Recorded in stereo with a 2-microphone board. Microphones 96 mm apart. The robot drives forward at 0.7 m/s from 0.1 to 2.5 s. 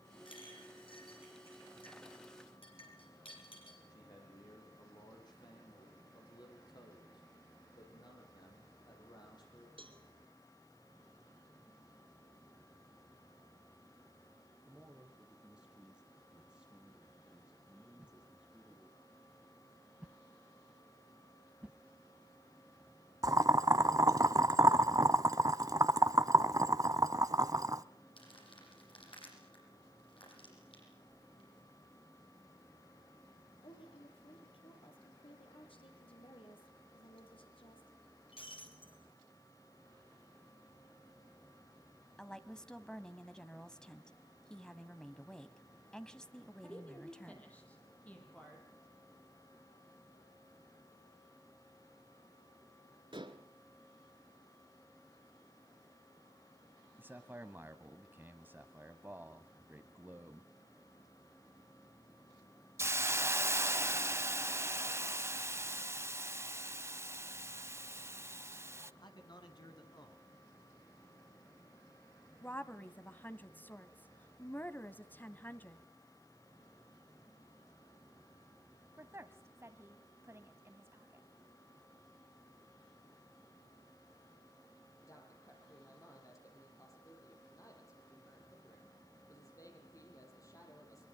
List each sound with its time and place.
0.2 s a clink: 75° left (ahead or behind), 7 m; by 3.8 s 85° left, 7 m
3.9 s a man speaking: 50° left (ahead or behind), 9.5 m
9.8 s a cowbell: 75° right (ahead or behind), 3.5 m
14.7 s a man speaking: 10° right (ahead or behind), 6 m
18.0 s a whoosh: 15° right (ahead or behind), 0.9 m
23.2 s boiling: 40° right (ahead or behind), 0.7 m
28.2 s crumpling: 80° left, 9.5 m
33.6 s a woman speaking: 75° left (ahead or behind), 5.5 m
38.3 s breaking glass: 75° left (ahead or behind), 5.5 m
42.2 s a woman speaking: 10° left (ahead or behind), 1.2 m
46.6 s a woman speaking: 15° left (ahead or behind), 8 m
53.1 s dishes clattering: 65° right (ahead or behind), 1.9 m
57.0 s a man speaking: 25° right (ahead or behind), 1.1 m
62.8 s a hiss: 30° right (ahead or behind), 0.5 m
69.0 s a man speaking: 55° left (ahead or behind), 2.5 m
72.4 s a woman speaking: 20° left (ahead or behind), 1.2 m
79.0 s a woman speaking: 30° right (ahead or behind), 1.2 m
85.0 s a man speaking: 35° left (ahead or behind), 6 m